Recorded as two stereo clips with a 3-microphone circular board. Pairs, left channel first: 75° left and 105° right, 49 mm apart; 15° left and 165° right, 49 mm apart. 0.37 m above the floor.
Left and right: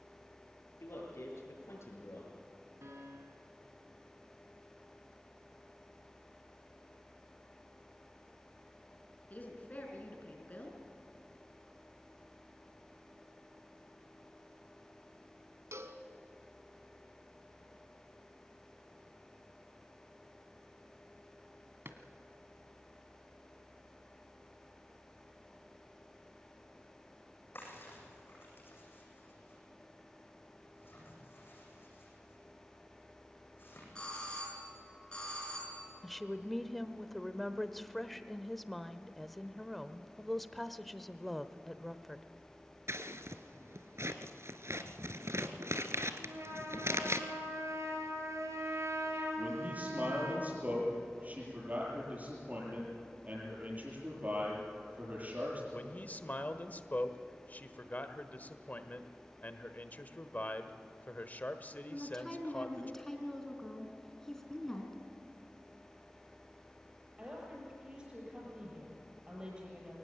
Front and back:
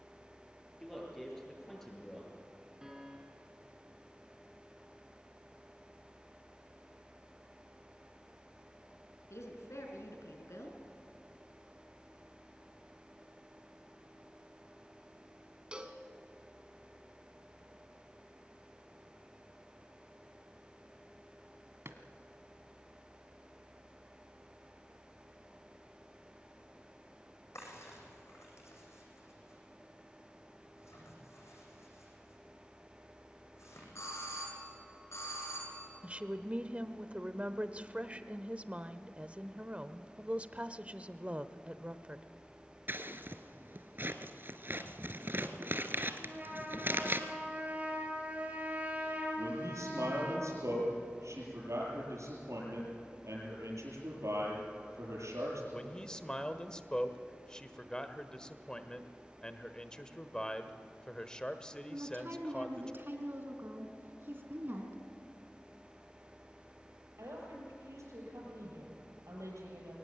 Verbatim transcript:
Philip gave to the Clinton girl. It isn't fair for you to pay Bill. She would meet him with a remembrance fresh in his mind, as in her own, of those passages of love at Rufford. When he smiled and spoke, she forgot her disappointment, and her interest revived, for her sharp... When he smiled and spoke, she forgot her disappointment, and her interest revived, for her sharp city sense caught the... tiny little girl, he's Enoch. I often used to accompany him on Lady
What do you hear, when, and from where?
0.8 s a man speaking: 95° left, 6.5 m
2.8 s a piano: 85° right, 3.5 m
9.3 s a woman speaking: 20° left, 4.5 m
15.7 s a cowbell: 95° right, 1.4 m
21.9 s a drawer: 140° right, 1.6 m
27.6 s a drawer: 35° left, 9 m
34.0 s a doorbell: 5° left, 8 m
36.0 s a woman speaking: 160° left, 0.9 m
42.9 s scissors: 125° right, 1.3 m
46.2 s a trumpet: 105° right, 5 m
49.4 s a man speaking: 160° right, 8 m
55.7 s a man speaking: 75° left, 1.4 m
61.9 s a woman speaking: 155° left, 3 m
67.2 s a woman speaking: 175° right, 7 m